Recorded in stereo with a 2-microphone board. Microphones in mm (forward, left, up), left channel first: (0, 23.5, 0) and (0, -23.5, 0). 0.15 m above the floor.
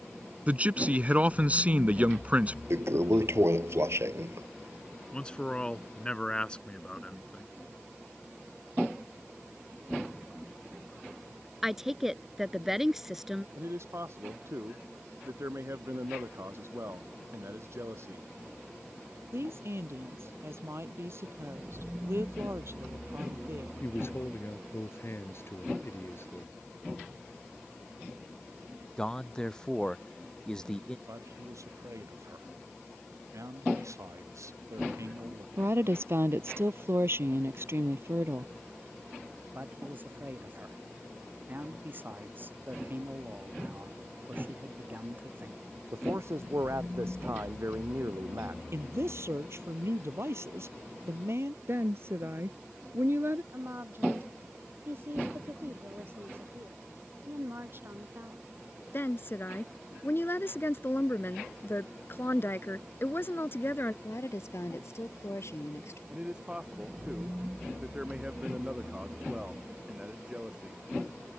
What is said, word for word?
The gypsy had often seen the young prince. The Gerber toilet flushing. Once for all, never ask me about anything. I take it that the betting system... And it is possible, too, that there may have been another cause as well, and that is jealousy. These Indians, as might be supposed, live largely upon fish. He was holding out both hands to her piteously. God, therefore, is the... But he was afraid of her. And besides, there came no one. Herodotus found it still flourishing and extremely fertile. But he was afraid of her. And besides, there came no lull now, for she had begun to think. The forces were at this time very nearly met. In this search for new devices, the man... Then, said I, when you let it... A mob joined. He seized the cathedral where some Sophia, and then marched on the town. Then, said I, when you led us against the lumberman, the Klondiker, it wasn't altogether... Un Herodotus found it still flourishing next... And it is possible, too, that there may have been another cause as well, and that is jealousy.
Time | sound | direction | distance
0.5 | a man speaking | 30° right (ahead or behind) | ?
2.7 | a toilet flushing | 65° right (ahead or behind) | ?
5.1 | a man speaking | 20° left (ahead or behind) | ?
11.6 | a woman speaking | 10° right (ahead or behind) | ?
13.6 | a man speaking | 60° right (ahead or behind) | ?
19.3 | a woman speaking | 55° right (ahead or behind) | ?
23.8 | a man speaking | 55° left (ahead or behind) | ?
29.0 | a man speaking | 15° left (ahead or behind) | ?
31.1 | a man speaking | 85° right | ?
35.6 | a woman speaking | 55° right (ahead or behind) | ?
39.5 | a man speaking | 40° right (ahead or behind) | ?
45.9 | a man speaking | 65° right (ahead or behind) | ?
48.7 | a man speaking | 65° right (ahead or behind) | ?
51.7 | a woman speaking | 55° right (ahead or behind) | ?
53.5 | a woman speaking | 50° right (ahead or behind) | ?
58.9 | a woman speaking | 50° left (ahead or behind) | ?
64.0 | a woman speaking | 65° left (ahead or behind) | ?
66.1 | a man speaking | 15° right (ahead or behind) | ?